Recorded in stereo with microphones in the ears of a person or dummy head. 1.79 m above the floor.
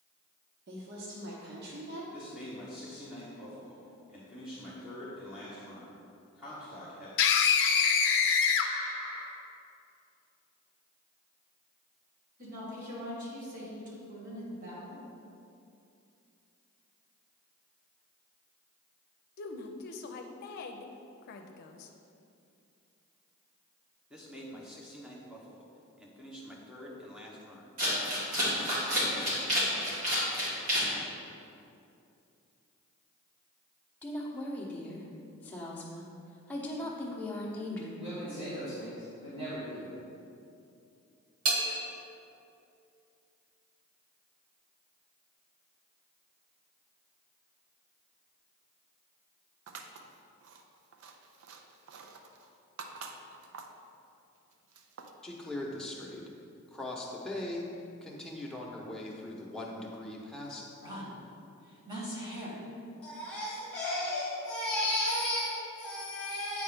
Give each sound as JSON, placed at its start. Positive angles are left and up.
{"t": 0.7, "sound": "a woman speaking", "side_deg": -55, "distance_m": 1.0}
{"t": 2.1, "sound": "a man speaking", "side_deg": -5, "distance_m": 1.1}
{"t": 7.2, "sound": "a scream", "side_deg": 65, "distance_m": 0.5}
{"t": 12.4, "sound": "a woman speaking", "side_deg": -50, "distance_m": 2.0}
{"t": 19.4, "sound": "a woman speaking", "side_deg": 60, "distance_m": 0.7}
{"t": 24.1, "sound": "a man speaking", "side_deg": -5, "distance_m": 1.0}
{"t": 27.8, "sound": "crumpling", "side_deg": -45, "distance_m": 2.5}
{"t": 34.0, "sound": "a woman speaking", "side_deg": 10, "distance_m": 0.9}
{"t": 38.0, "sound": "a man speaking", "side_deg": -30, "distance_m": 1.2}
{"t": 41.5, "sound": "a bell", "side_deg": -45, "distance_m": 1.5}
{"t": 49.7, "sound": "scissors", "side_deg": -75, "distance_m": 0.6}
{"t": 55.2, "sound": "a man speaking", "side_deg": 5, "distance_m": 0.9}
{"t": 60.8, "sound": "a woman speaking", "side_deg": -20, "distance_m": 1.2}
{"t": 63.0, "sound": "a baby crying", "side_deg": 10, "distance_m": 1.5}